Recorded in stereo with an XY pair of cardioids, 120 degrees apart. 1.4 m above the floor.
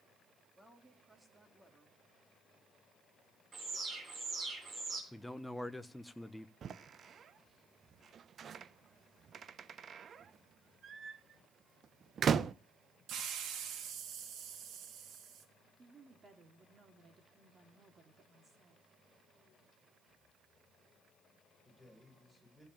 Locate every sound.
0.6 s a woman speaking: 10° right, 3.5 m
3.5 s an alarm: 30° right, 4 m
5.1 s a man speaking: 5° left, 1.0 m
6.6 s a door slam: 45° right, 0.7 m
13.1 s a hiss: 60° right, 2 m
15.8 s a woman speaking: 30° right, 2.5 m
21.6 s a man speaking: straight ahead, 6.5 m